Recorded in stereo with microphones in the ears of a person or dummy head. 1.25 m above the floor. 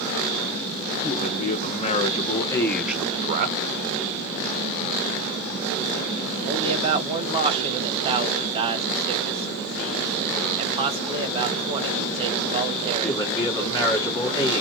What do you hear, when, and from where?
1.0 s a man speaking: 50° left (ahead or behind), 1.7 m; by 3.7 s 60° right (ahead or behind), 0.6 m
6.5 s a man speaking: 25° right (ahead or behind), 0.9 m
13.0 s a man speaking: 25° left (ahead or behind), 2.0 m